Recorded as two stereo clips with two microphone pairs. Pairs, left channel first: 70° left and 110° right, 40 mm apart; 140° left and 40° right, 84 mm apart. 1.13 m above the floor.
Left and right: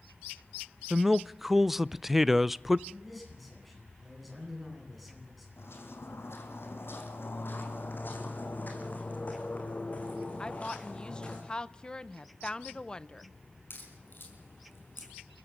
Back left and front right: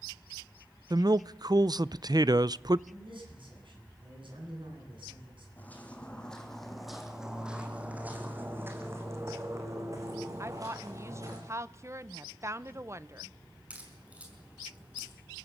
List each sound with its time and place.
0.9 s a man speaking: 25° right, 0.5 m
2.9 s a man speaking: 20° right, 9 m
5.6 s footsteps: 75° left, 4 m; by 11.4 s 5° left, 7 m
10.4 s a woman speaking: 10° left, 0.8 m
13.7 s a crack: 40° left, 5.5 m